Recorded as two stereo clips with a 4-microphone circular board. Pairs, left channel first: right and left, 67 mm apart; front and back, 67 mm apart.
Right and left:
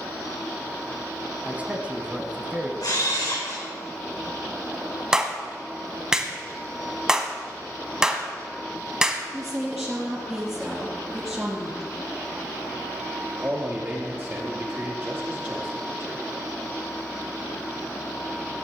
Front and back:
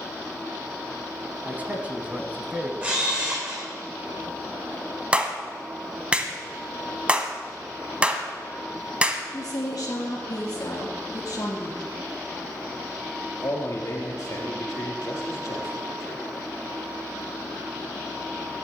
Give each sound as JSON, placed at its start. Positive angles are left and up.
{"t": 1.4, "sound": "a man speaking", "azimuth_deg": 140, "distance_m": 1.2}
{"t": 2.8, "sound": "a camera shutter", "azimuth_deg": -115, "distance_m": 5.5}
{"t": 5.1, "sound": "a clap", "azimuth_deg": 150, "distance_m": 1.2}
{"t": 9.3, "sound": "a woman speaking", "azimuth_deg": 30, "distance_m": 4.0}
{"t": 13.4, "sound": "a man speaking", "azimuth_deg": 35, "distance_m": 4.5}